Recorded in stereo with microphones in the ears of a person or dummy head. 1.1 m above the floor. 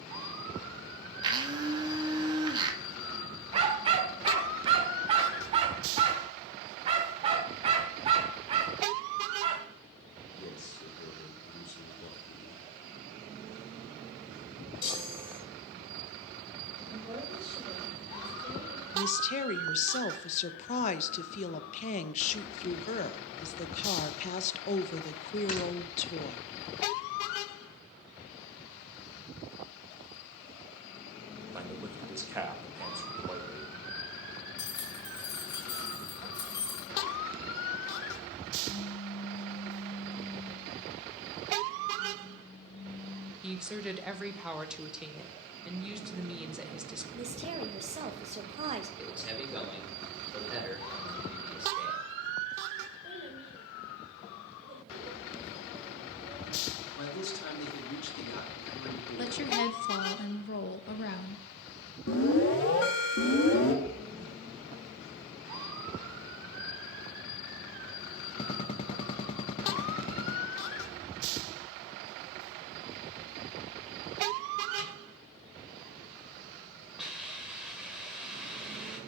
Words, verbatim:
Miss Terry herself was surprised to feel a pang shoot through her as the car passed over the queer old toy. Kinda lifted his cap and answered politely. He exerted every power to attain it, and used the means at his disposal. Miss Terry herself was surprised. It was heavy going, but better than the previous day. By this time they had reached the yacht. Let your head fall and roll around.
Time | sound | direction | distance
1.2 | a blender | 30° right (ahead or behind) | 1.3 m
3.5 | a dog barking | 25° right (ahead or behind) | 0.9 m
10.3 | a man speaking | 40° left (ahead or behind) | 1.3 m
14.8 | a chime | 25° left (ahead or behind) | 4 m
16.9 | a woman speaking | 35° right (ahead or behind) | 3.5 m
18.9 | a woman speaking | 40° left (ahead or behind) | 0.7 m
25.5 | snoring | 45° left (ahead or behind) | 3.5 m
31.5 | a man speaking | 15° right (ahead or behind) | 1.6 m
34.6 | keys jangling | 25° left (ahead or behind) | 2.5 m
38.7 | a pop | 50° left (ahead or behind) | 0.6 m
43.4 | a woman speaking | 5° right (ahead or behind) | 1.0 m
47.1 | a woman speaking | 35° right (ahead or behind) | 1.1 m
49.0 | a man speaking | 10° right (ahead or behind) | 3 m
53.0 | a child speaking | 35° right (ahead or behind) | 1.9 m
57.0 | a man speaking | 75° left (ahead or behind) | 2 m
59.2 | a woman speaking | 55° left (ahead or behind) | 0.8 m
62.1 | an alarm | 65° left (ahead or behind) | 2.5 m
63.8 | a splash | 20° left (ahead or behind) | 2.0 m
68.4 | a gunshot | 30° left (ahead or behind) | 0.6 m
74.8 | a snare drum | 30° left (ahead or behind) | 1.7 m
77.0 | a hiss | centre (ahead or behind) | 2.5 m